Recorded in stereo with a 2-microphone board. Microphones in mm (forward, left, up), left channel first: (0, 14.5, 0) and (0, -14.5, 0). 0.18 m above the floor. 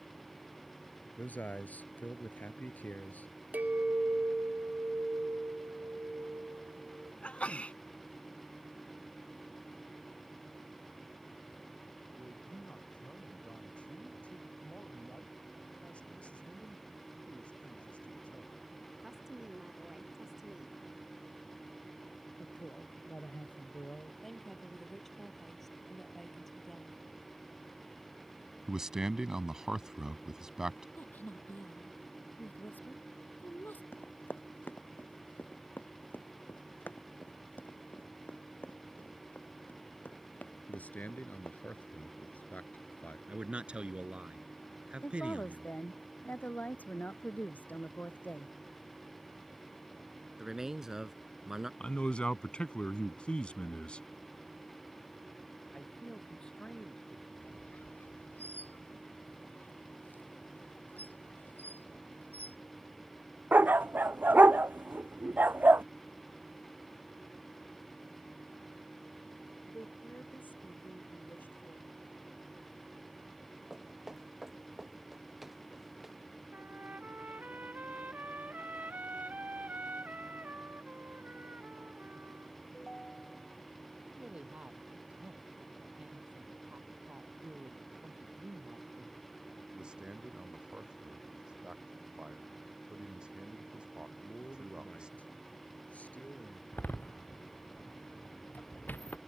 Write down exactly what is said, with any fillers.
Those eyes, filled with happy tears. Let her have some boiled, then cover with a rich paste and let bacon to be done. He was standing on the hearthrug with his back to that cannot be on. He whispered. You must. He was standing on the hearthrug with his back to the fire. I would not tell you a lie. Have pity on me. It follows then that the lights were not produced on the fourth day. The remains of I knows how particular you pleaseman is. I feel constrained. Standing on the hearthrug with his back to the fire, putting his hand into his pocket, two hours. Still.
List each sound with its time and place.
1.2 s a man speaking: 60° left (ahead or behind)
3.5 s a clink: 60° right (ahead or behind)
7.2 s a sneeze: 45° left (ahead or behind)
12.2 s a man speaking: 45° left (ahead or behind)
19.0 s a woman speaking: 10° right (ahead or behind)
22.4 s a man speaking: 65° left (ahead or behind)
24.2 s a woman speaking: 5° left (ahead or behind)
28.7 s a man speaking: 20° right (ahead or behind)
31.0 s a woman speaking: 75° left (ahead or behind)
33.9 s running footsteps: 85° left; by 41.6 s 60° left (ahead or behind)
40.7 s a man speaking: 55° left (ahead or behind)
43.3 s a man speaking: 35° right (ahead or behind)
45.0 s a woman speaking: 65° left (ahead or behind)
50.4 s a man speaking: 15° right (ahead or behind)
51.8 s a man speaking: 35° left (ahead or behind)
55.7 s a man speaking: 30° left (ahead or behind)
57.4 s a squeak: 75° left (ahead or behind)
63.5 s a dog barking: 80° right
69.7 s a woman speaking: 80° left
73.7 s footsteps: 15° right (ahead or behind); by 76.2 s 10° right (ahead or behind)
76.5 s a trumpet: 65° right (ahead or behind)
82.7 s a ringtone: 15° left (ahead or behind)
84.0 s a woman speaking: 40° right (ahead or behind)
89.7 s a man speaking: 30° right (ahead or behind)
94.2 s a man speaking: 50° left (ahead or behind)
96.7 s a door slam: 75° left (ahead or behind)